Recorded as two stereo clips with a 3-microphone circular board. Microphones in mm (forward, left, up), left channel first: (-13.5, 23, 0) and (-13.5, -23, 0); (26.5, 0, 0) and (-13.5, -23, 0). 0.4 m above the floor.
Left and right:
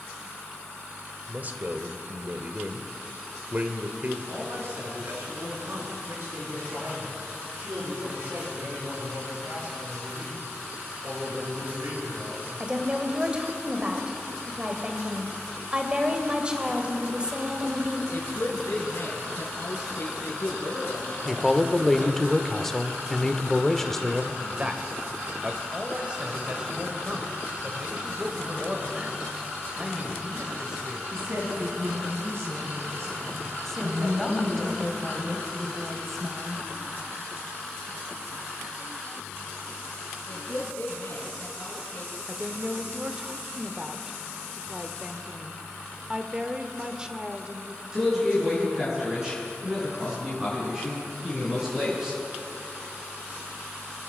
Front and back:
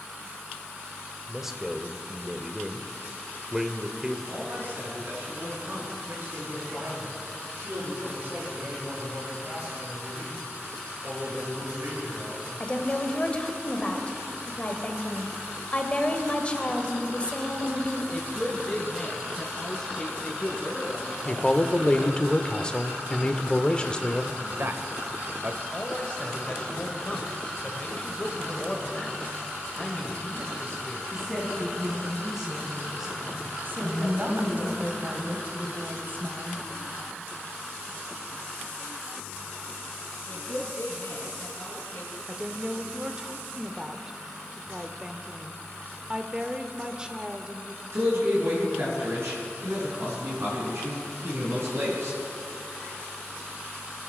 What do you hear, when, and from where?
1.3 s a man speaking: 75° right, 1.0 m
4.3 s a man speaking: 110° right, 5.5 m
6.1 s a man speaking: 110° right, 6 m
12.6 s a woman speaking: 25° right, 1.4 m
18.1 s a woman speaking: 110° left, 4 m
21.2 s a man speaking: 25° left, 0.8 m
24.4 s a man speaking: 155° right, 1.2 m
25.7 s a man speaking: 30° right, 1.4 m
31.1 s a woman speaking: 70° right, 4 m
33.6 s a woman speaking: 175° left, 1.7 m
40.3 s a woman speaking: 50° left, 3.5 m
42.3 s a woman speaking: 125° right, 0.8 m
47.9 s a man speaking: 165° right, 5.5 m